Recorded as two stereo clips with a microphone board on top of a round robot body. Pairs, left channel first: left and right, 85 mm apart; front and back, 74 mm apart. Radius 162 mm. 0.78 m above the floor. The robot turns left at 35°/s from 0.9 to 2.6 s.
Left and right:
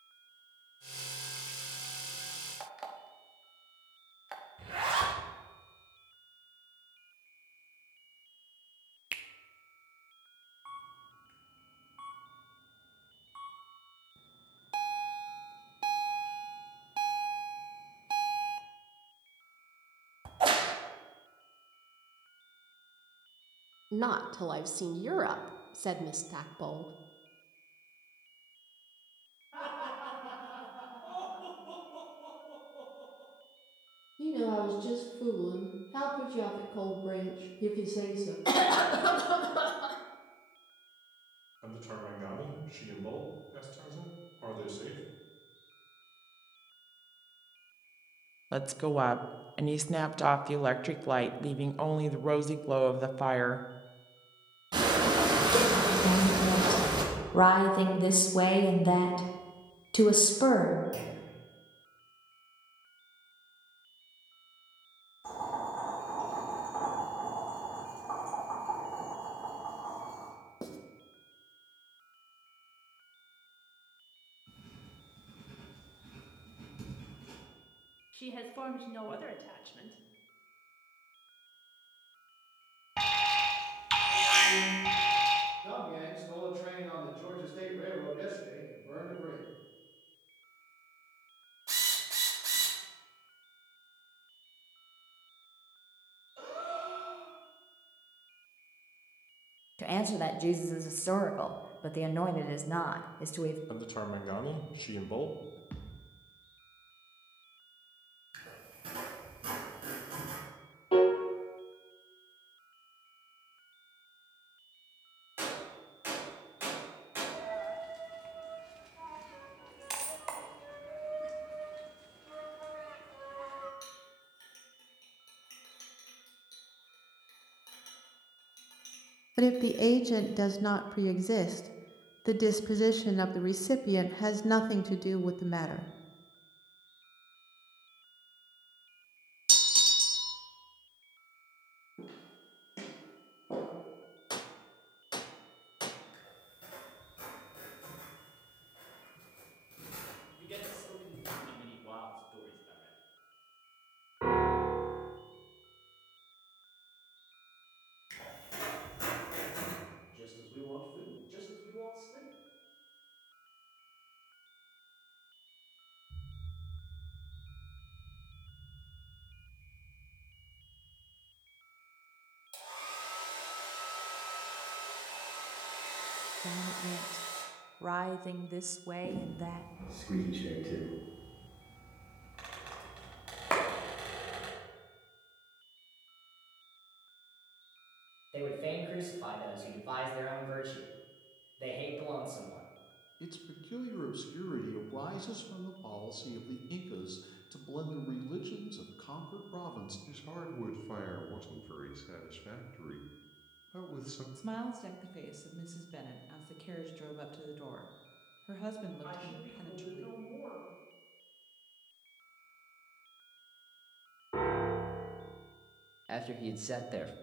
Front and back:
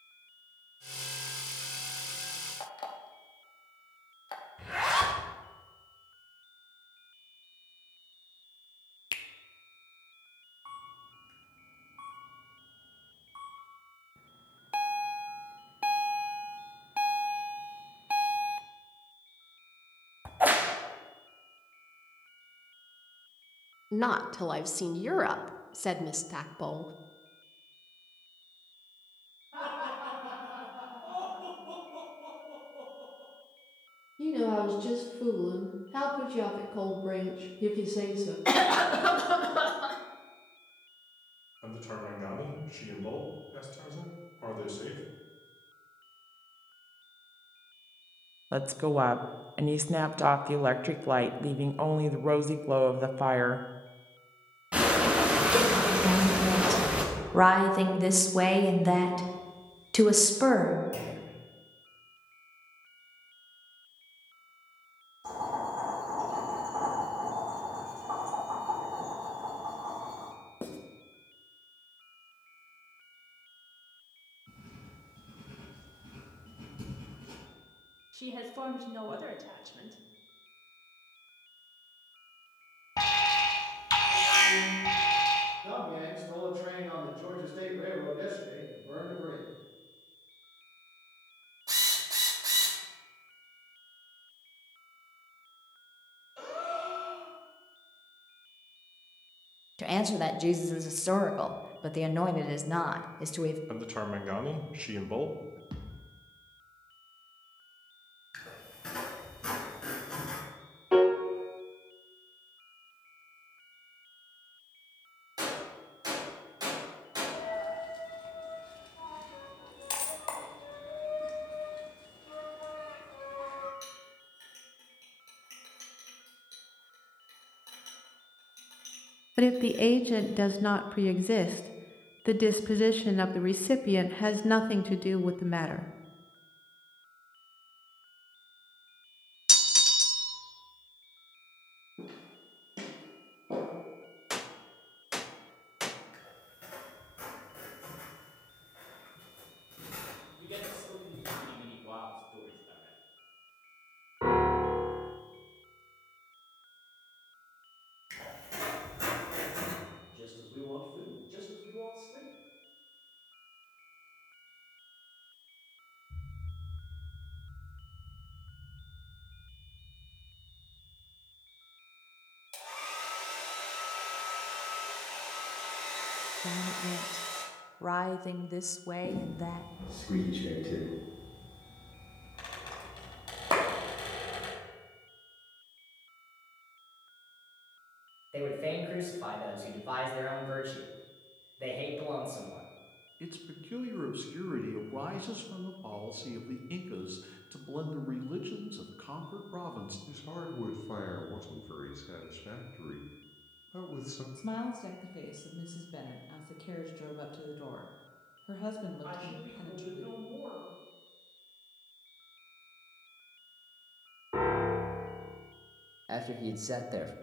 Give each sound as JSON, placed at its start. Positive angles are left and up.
{"t": 2.6, "sound": "an alarm clock", "azimuth_deg": -5, "distance_m": 1.1}
{"t": 4.6, "sound": "a zipper", "azimuth_deg": -95, "distance_m": 1.0}
{"t": 9.1, "sound": "a finger snap", "azimuth_deg": -15, "distance_m": 0.6}
{"t": 10.7, "sound": "a camera shutter", "azimuth_deg": -160, "distance_m": 1.8}
{"t": 14.2, "sound": "a bell", "azimuth_deg": -110, "distance_m": 0.5}
{"t": 20.2, "sound": "a crack", "azimuth_deg": -110, "distance_m": 0.5}
{"t": 23.9, "sound": "a woman speaking", "azimuth_deg": -85, "distance_m": 0.7}
{"t": 29.5, "sound": "laughter", "azimuth_deg": 175, "distance_m": 4.0}
{"t": 34.2, "sound": "a woman speaking", "azimuth_deg": 80, "distance_m": 1.1}
{"t": 38.5, "sound": "a cough", "azimuth_deg": 75, "distance_m": 1.4}
{"t": 41.6, "sound": "a man speaking", "azimuth_deg": -45, "distance_m": 2.0}
{"t": 48.5, "sound": "a woman speaking", "azimuth_deg": 180, "distance_m": 0.6}
{"t": 54.7, "sound": "breathing", "azimuth_deg": -110, "distance_m": 1.6}
{"t": 56.0, "sound": "a woman speaking", "azimuth_deg": 90, "distance_m": 1.2}
{"t": 60.9, "sound": "a clunk", "azimuth_deg": -55, "distance_m": 1.7}
{"t": 65.2, "sound": "boiling", "azimuth_deg": 160, "distance_m": 3.5}
{"t": 70.6, "sound": "writing", "azimuth_deg": 60, "distance_m": 1.1}
{"t": 74.5, "sound": "writing", "azimuth_deg": -175, "distance_m": 4.0}
{"t": 78.1, "sound": "a woman speaking", "azimuth_deg": 160, "distance_m": 1.2}
{"t": 83.0, "sound": "an alarm", "azimuth_deg": 10, "distance_m": 2.0}
{"t": 85.6, "sound": "a man speaking", "azimuth_deg": -175, "distance_m": 4.5}
{"t": 91.7, "sound": "a drill", "azimuth_deg": -140, "distance_m": 0.5}
{"t": 96.4, "sound": "a gasp", "azimuth_deg": -100, "distance_m": 2.5}
{"t": 99.8, "sound": "a woman speaking", "azimuth_deg": 100, "distance_m": 0.9}
{"t": 103.7, "sound": "a man speaking", "azimuth_deg": 105, "distance_m": 0.8}
{"t": 105.7, "sound": "a thud", "azimuth_deg": 160, "distance_m": 0.6}
{"t": 108.3, "sound": "a squeak", "azimuth_deg": -80, "distance_m": 1.7}
{"t": 110.9, "sound": "a piano", "azimuth_deg": 100, "distance_m": 1.1}
{"t": 115.4, "sound": "a gunshot", "azimuth_deg": -155, "distance_m": 3.0}
{"t": 117.3, "sound": "a dropped coin", "azimuth_deg": -5, "distance_m": 0.6}
{"t": 123.8, "sound": "a clink", "azimuth_deg": 135, "distance_m": 2.0}
{"t": 129.4, "sound": "a woman speaking", "azimuth_deg": 60, "distance_m": 0.6}
{"t": 139.5, "sound": "a bell", "azimuth_deg": -100, "distance_m": 0.8}
{"t": 142.0, "sound": "footsteps", "azimuth_deg": 145, "distance_m": 1.1}
{"t": 144.3, "sound": "a gunshot", "azimuth_deg": 95, "distance_m": 0.6}
{"t": 146.1, "sound": "a squeak", "azimuth_deg": 70, "distance_m": 1.5}
{"t": 150.4, "sound": "a man speaking", "azimuth_deg": -175, "distance_m": 3.5}
{"t": 154.2, "sound": "a piano", "azimuth_deg": -145, "distance_m": 2.5}
{"t": 158.1, "sound": "a squeak", "azimuth_deg": 135, "distance_m": 2.0}
{"t": 160.1, "sound": "a man speaking", "azimuth_deg": 180, "distance_m": 4.0}
{"t": 166.1, "sound": "an explosion", "azimuth_deg": 40, "distance_m": 1.5}
{"t": 172.5, "sound": "a hair dryer", "azimuth_deg": 80, "distance_m": 2.5}
{"t": 176.4, "sound": "a woman speaking", "azimuth_deg": -40, "distance_m": 0.6}
{"t": 179.0, "sound": "a squeak", "azimuth_deg": -15, "distance_m": 2.0}
{"t": 183.5, "sound": "a clap", "azimuth_deg": 165, "distance_m": 1.7}
{"t": 188.3, "sound": "a man speaking", "azimuth_deg": -120, "distance_m": 3.5}
{"t": 193.2, "sound": "a man speaking", "azimuth_deg": 120, "distance_m": 1.1}
{"t": 200.1, "sound": "a man speaking", "azimuth_deg": 10, "distance_m": 1.1}
{"t": 204.3, "sound": "a woman speaking", "azimuth_deg": 0, "distance_m": 0.8}
{"t": 209.0, "sound": "a woman speaking", "azimuth_deg": 165, "distance_m": 4.5}
{"t": 214.3, "sound": "a piano", "azimuth_deg": 135, "distance_m": 2.0}
{"t": 216.1, "sound": "a man speaking", "azimuth_deg": -165, "distance_m": 0.8}